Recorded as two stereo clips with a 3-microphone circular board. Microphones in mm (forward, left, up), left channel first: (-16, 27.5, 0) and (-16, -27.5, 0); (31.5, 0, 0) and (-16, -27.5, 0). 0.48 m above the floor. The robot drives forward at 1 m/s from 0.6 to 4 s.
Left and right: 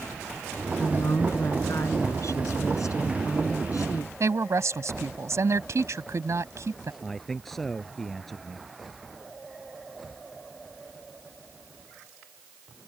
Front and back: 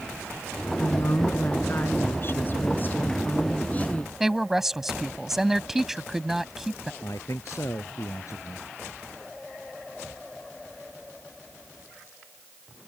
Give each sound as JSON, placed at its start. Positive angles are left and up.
{"t": 0.8, "sound": "a woman speaking", "azimuth_deg": 65}
{"t": 4.2, "sound": "a woman speaking", "azimuth_deg": -65}
{"t": 7.0, "sound": "a man speaking", "azimuth_deg": 5}